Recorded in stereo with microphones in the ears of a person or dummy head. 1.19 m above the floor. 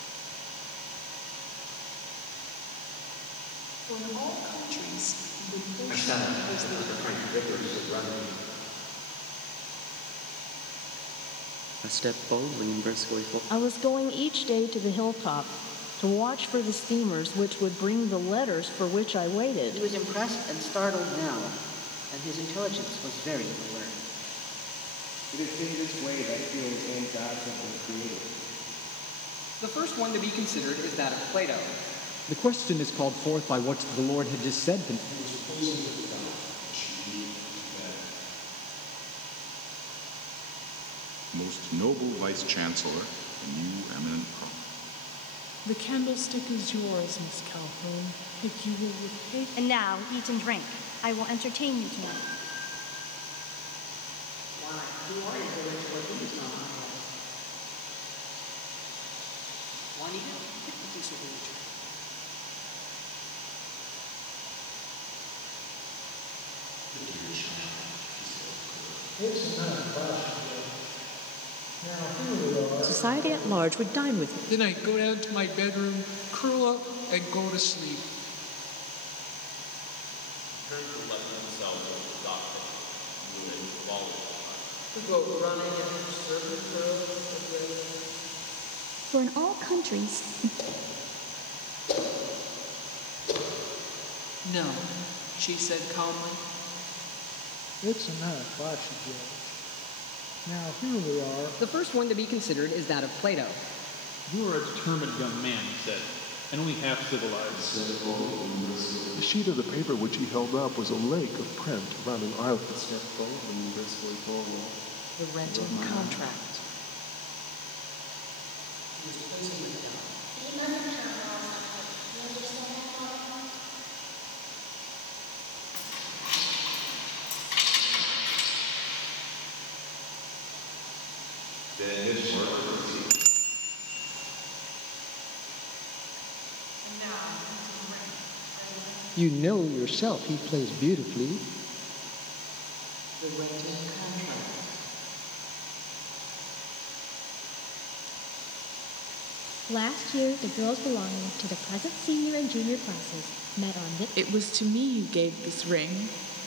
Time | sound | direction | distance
3.9 | a woman speaking | 80° left | 4.5 m
5.9 | a man speaking | 50° left (ahead or behind) | 3.5 m
11.8 | a man speaking | 45° right (ahead or behind) | 0.7 m
13.5 | a woman speaking | 30° left (ahead or behind) | 0.6 m
19.7 | a man speaking | 5° left (ahead or behind) | 1.9 m
25.3 | a man speaking | 25° left (ahead or behind) | 2.5 m
29.6 | a man speaking | 55° left (ahead or behind) | 2 m
32.3 | a man speaking | 15° left (ahead or behind) | 0.6 m
35.1 | a man speaking | 45° left (ahead or behind) | 5 m
41.3 | a man speaking | 80° right | 1.1 m
45.6 | a woman speaking | 65° left (ahead or behind) | 1.2 m
49.6 | a woman speaking | 50° left (ahead or behind) | 0.7 m
52.0 | a piano | 35° right (ahead or behind) | 7.5 m
54.6 | a man speaking | 50° left (ahead or behind) | 3.5 m
60.0 | a man speaking | 45° left (ahead or behind) | 3 m
66.9 | a man speaking | 50° right (ahead or behind) | 8 m
69.2 | a man speaking | 25° left (ahead or behind) | 4 m
72.8 | a woman speaking | 15° right (ahead or behind) | 0.8 m
74.5 | a woman speaking | 75° left (ahead or behind) | 1.3 m
80.5 | a man speaking | 80° left | 5 m
85.0 | a woman speaking | 60° left (ahead or behind) | 5 m
89.1 | a woman speaking | 55° right (ahead or behind) | 0.6 m
90.6 | a whoosh | 50° left (ahead or behind) | 4 m
94.4 | a woman speaking | 80° left | 1.8 m
97.8 | a man speaking | 20° left (ahead or behind) | 0.9 m
101.6 | a man speaking | 55° left (ahead or behind) | 0.6 m
104.3 | a man speaking | 35° left (ahead or behind) | 1.1 m
107.5 | a man speaking | 25° left (ahead or behind) | 10 m
109.2 | a man speaking | 20° left (ahead or behind) | 1.0 m
112.7 | a man speaking | 60° left (ahead or behind) | 1.7 m
115.2 | a woman speaking | 75° left (ahead or behind) | 1.1 m
118.9 | a man speaking | 75° right (ahead or behind) | 4.5 m
120.4 | a woman speaking | 35° right (ahead or behind) | 6.5 m
125.7 | keys jangling | 55° left (ahead or behind) | 5.5 m
131.8 | a man speaking | 75° right (ahead or behind) | 4.5 m
133.1 | a bicycle bell | 75° right (ahead or behind) | 2 m
136.8 | a woman speaking | 80° right | 4.5 m
139.2 | a man speaking | 5° left (ahead or behind) | 0.6 m
143.2 | a woman speaking | 75° right (ahead or behind) | 3.5 m
149.7 | a woman speaking | 20° left (ahead or behind) | 0.6 m
154.2 | a woman speaking | 55° right (ahead or behind) | 0.7 m